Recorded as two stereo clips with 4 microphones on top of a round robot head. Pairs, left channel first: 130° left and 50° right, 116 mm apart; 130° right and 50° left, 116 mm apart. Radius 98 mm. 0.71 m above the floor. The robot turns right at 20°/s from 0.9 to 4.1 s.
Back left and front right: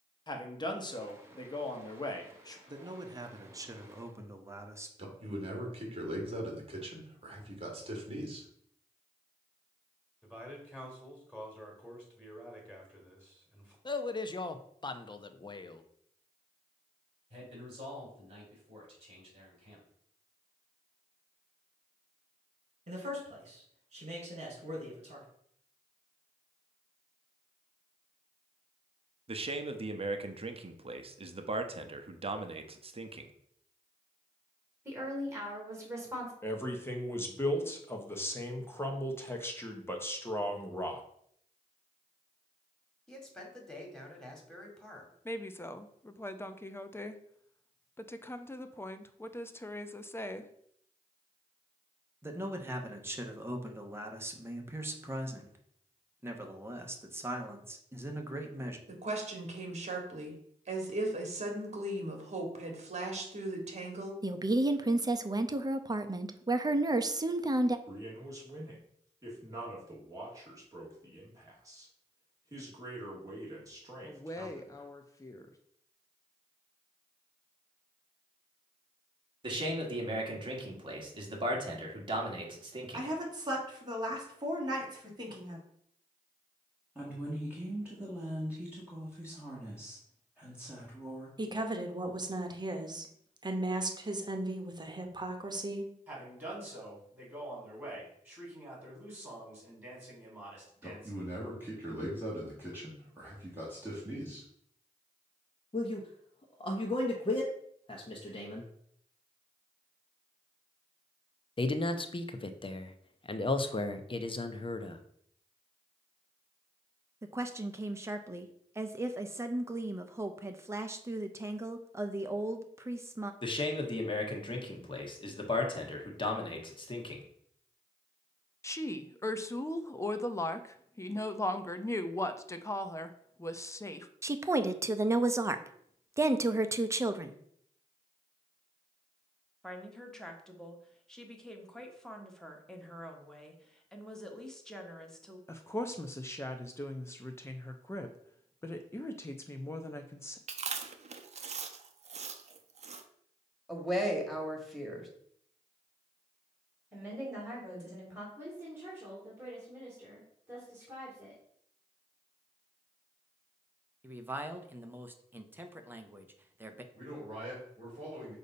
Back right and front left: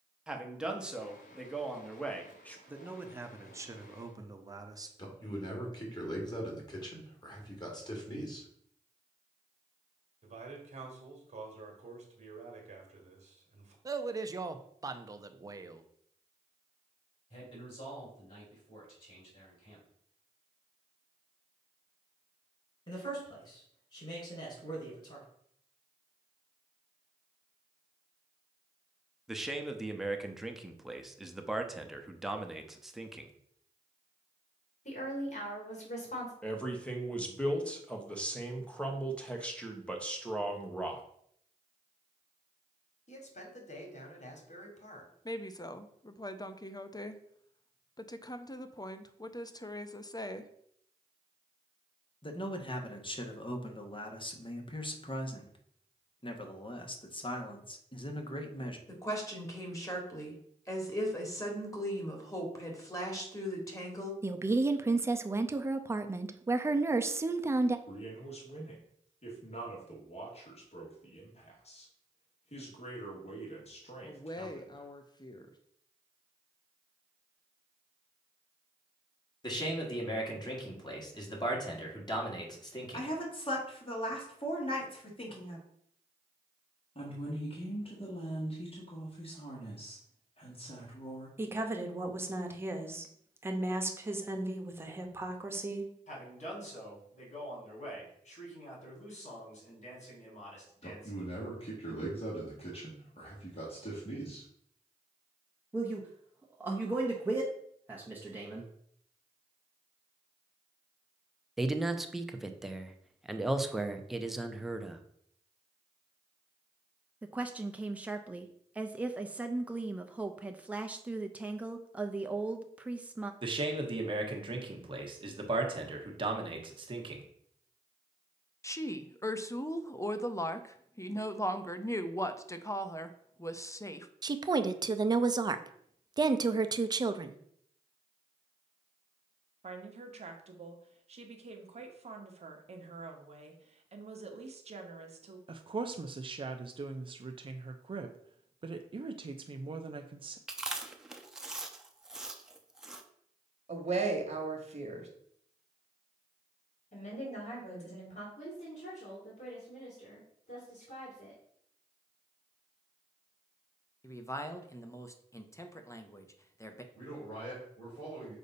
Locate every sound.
0.3 s a man speaking: 130° left, 1.1 m; by 2.6 s 160° left, 1.1 m
2.7 s a man speaking: 20° right, 0.9 m; by 4.9 s 5° left, 0.9 m
5.0 s a man speaking: 80° right, 1.9 m
10.2 s a man speaking: 50° left, 1.6 m
13.8 s a man speaking: 100° left, 0.6 m
17.3 s a man speaking: 90° right, 3.5 m
22.9 s a man speaking: 80° right, 3 m
29.3 s a man speaking: 40° right, 0.8 m
34.9 s a woman speaking: 115° right, 2.5 m
36.4 s a man speaking: 165° left, 1.1 m
43.1 s a man speaking: 145° right, 1.7 m
45.2 s a woman speaking: 170° right, 0.6 m
52.2 s a man speaking: 110° right, 1.1 m
58.9 s a woman speaking: 70° right, 1.6 m
64.2 s a woman speaking: 10° right, 0.6 m
67.9 s a man speaking: 110° right, 1.6 m
74.0 s a woman speaking: 175° right, 0.6 m
79.4 s a man speaking: 85° right, 1.7 m
82.9 s a woman speaking: 100° right, 2.0 m
87.0 s a woman speaking: 125° right, 1.6 m
91.4 s a woman speaking: 15° right, 1.0 m
96.1 s a man speaking: 120° right, 3 m
100.8 s a man speaking: 115° right, 1.8 m
105.7 s a man speaking: 115° left, 1.1 m
111.6 s a man speaking: 135° left, 0.7 m
117.2 s a woman speaking: 15° right, 0.5 m
123.4 s a man speaking: 90° left, 1.2 m
128.6 s a woman speaking: straight behind, 0.6 m
134.2 s a woman speaking: 10° left, 0.6 m
139.6 s a woman speaking: 45° left, 1.1 m
145.5 s a woman speaking: 70° left, 0.6 m
150.5 s chewing: 35° right, 0.7 m
153.7 s a woman speaking: 40° left, 1.4 m
156.9 s a woman speaking: 115° right, 3 m
158.4 s a woman speaking: 120° right, 2.0 m
164.0 s a man speaking: 100° right, 0.8 m
166.9 s a man speaking: 90° right, 3 m